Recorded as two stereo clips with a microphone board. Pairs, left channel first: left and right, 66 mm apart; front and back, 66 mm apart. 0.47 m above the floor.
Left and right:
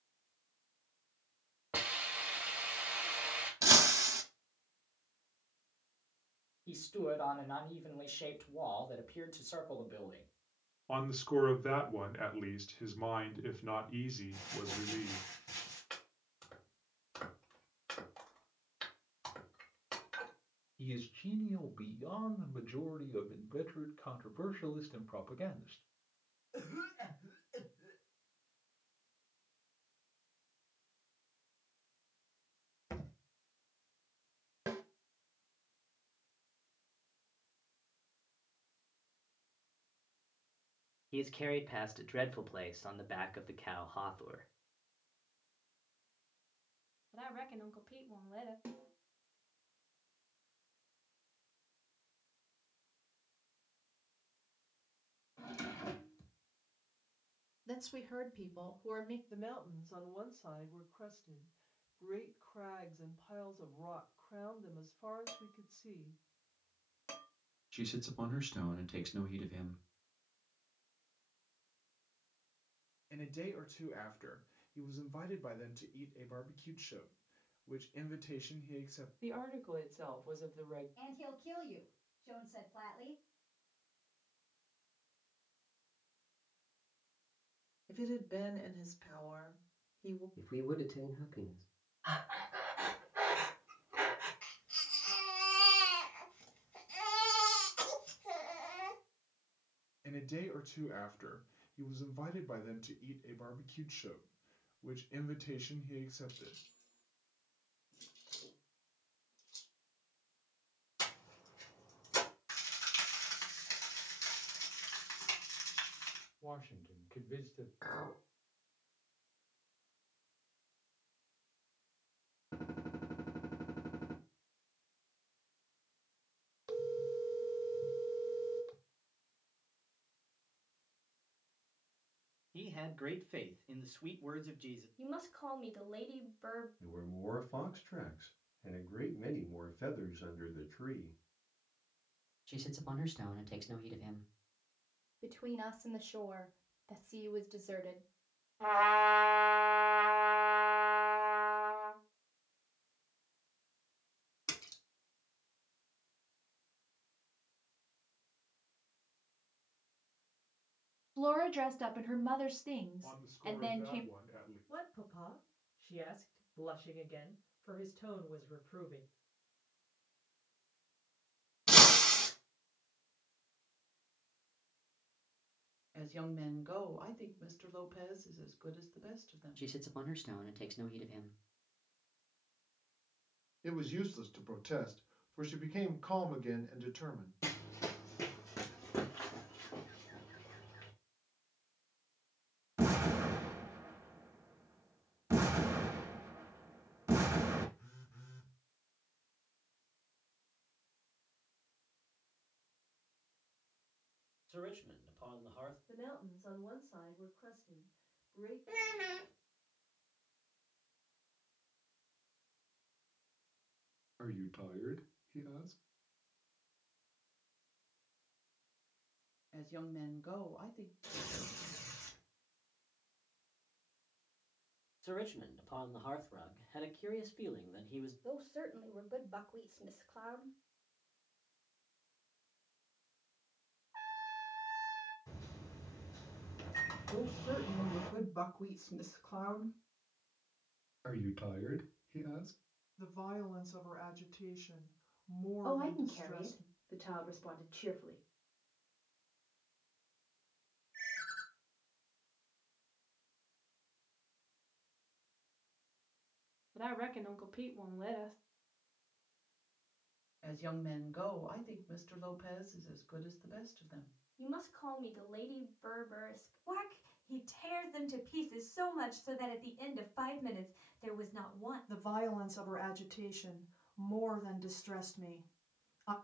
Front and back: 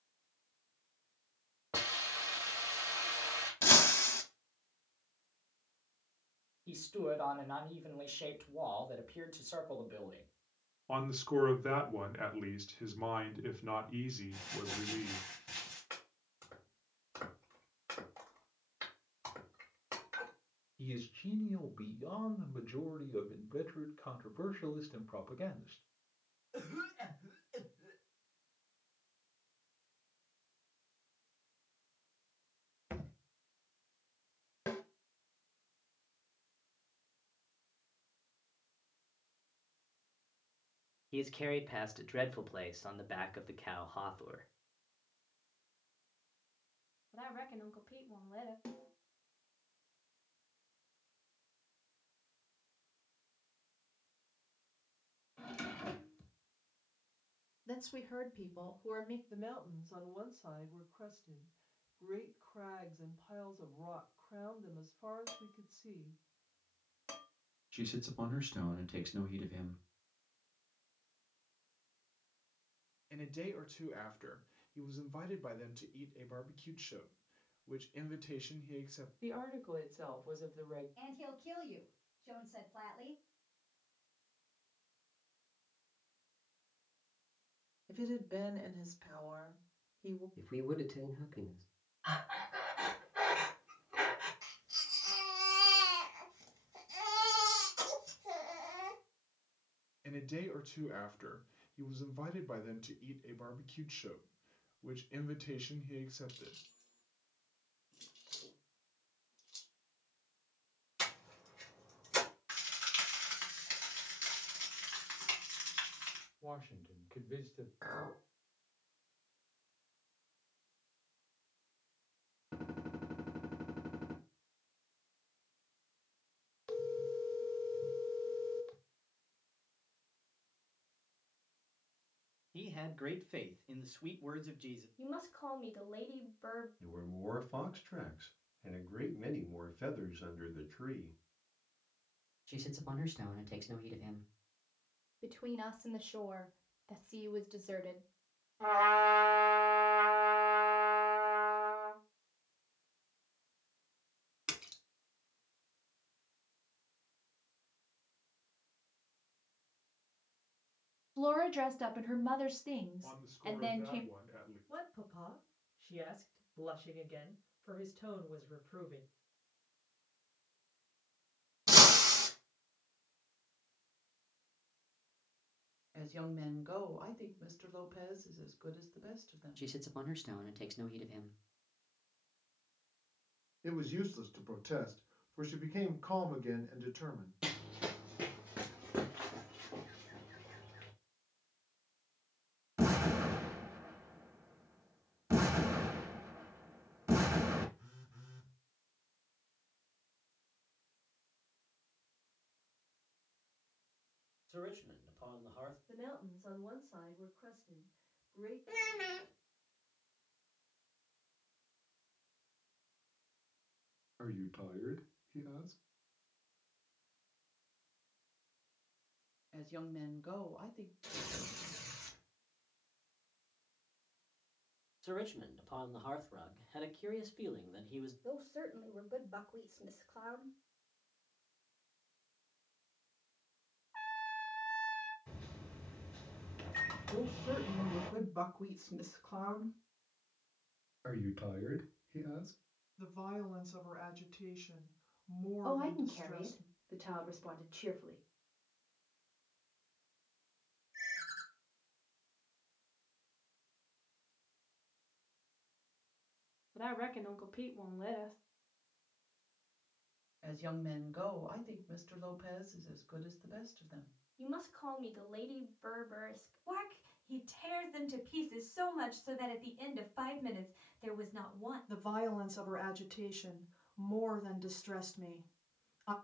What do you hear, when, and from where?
1.7 s a hiss: 145° right, 1.5 m
3.6 s breaking glass: 55° right, 0.6 m
6.7 s a man speaking: 125° left, 1.9 m
10.9 s a man speaking: 135° left, 0.8 m
14.3 s crumpling: 85° left, 1.8 m
15.9 s chopping: 165° left, 1.7 m
20.8 s a man speaking: 55° left, 0.9 m
26.5 s a cough: 105° left, 3 m
32.9 s a thud: 120° left, 0.7 m
34.7 s a snare drum: 55° right, 0.8 m
41.1 s a man speaking: 70° left, 0.7 m
47.1 s a woman speaking: 15° left, 0.8 m
48.6 s a snare drum: 55° right, 0.9 m
55.4 s a drawer: 80° left, 1.1 m
57.7 s a woman speaking: 5° right, 0.8 m
59.3 s a woman speaking: 135° left, 1.2 m
65.3 s dishes clattering: 130° left, 1.5 m
67.7 s a man speaking: 170° right, 1.2 m
73.1 s a man speaking: 70° left, 1.0 m
79.2 s a woman speaking: 130° right, 1.2 m
81.0 s a woman speaking: 90° left, 2 m
87.9 s a woman speaking: 130° left, 1.4 m
90.4 s a man speaking: 95° left, 2.5 m
92.0 s breathing: 120° right, 0.9 m
94.4 s a baby crying: 155° left, 1.4 m
100.0 s a man speaking: 75° left, 1.1 m
106.3 s keys jangling: 100° left, 1.2 m
111.0 s breathing: 90° left, 3 m
112.5 s a crack: 115° left, 2.5 m
116.4 s a man speaking: 115° left, 2 m
117.8 s a clink: 135° left, 1.6 m
122.5 s a gunshot: 95° left, 1.3 m
126.7 s a phone ringing: 75° right, 0.8 m
132.5 s a man speaking: 125° right, 0.8 m
135.0 s a woman speaking: 5° right, 0.9 m
136.8 s a man speaking: 95° left, 2 m
142.5 s a man speaking: 175° left, 1.5 m
145.2 s a woman speaking: 115° right, 1.0 m
148.6 s a trumpet: 135° right, 1.6 m
154.5 s a splash: 100° left, 0.7 m
161.2 s a woman speaking: 130° right, 0.7 m
163.0 s a man speaking: 90° left, 3 m
164.7 s a woman speaking: 85° left, 2.5 m
171.7 s breaking glass: 165° left, 1.1 m
175.9 s a woman speaking: 140° right, 1.4 m
179.6 s a man speaking: 90° left, 0.7 m
183.6 s a man speaking: 160° right, 1.0 m
187.4 s running footsteps: 105° left, 0.6 m; by 190.9 s 120° left, 2.5 m
192.8 s an explosion: 135° right, 0.8 m
197.8 s a phone buzzing: 115° left, 2.0 m
204.5 s a man speaking: 145° right, 1.5 m
205.9 s a woman speaking: 100° left, 2 m
208.7 s a child speaking: 70° right, 0.6 m
214.2 s a man speaking: 170° right, 0.9 m
219.5 s a woman speaking: 75° left, 1.2 m
221.0 s tearing paper: 95° left, 1.5 m
225.0 s a man speaking: 100° left, 1.2 m
228.2 s a woman speaking: 150° right, 1.4 m
233.9 s a trumpet: 70° right, 0.7 m
235.3 s a microwave: 75° left, 1.4 m
237.1 s a woman speaking: 120° left, 3 m
241.0 s a man speaking: 150° left, 1.7 m
243.0 s a woman speaking: 85° left, 2 m
245.6 s a woman speaking: 135° left, 1.2 m
250.9 s a ringtone: 145° left, 1.7 m
256.8 s a woman speaking: 35° right, 0.8 m
260.4 s a woman speaking: 135° left, 1.9 m
264.4 s a woman speaking: 95° left, 3 m
266.7 s a woman speaking: 115° left, 3.5 m
271.9 s a woman speaking: 80° left, 1.4 m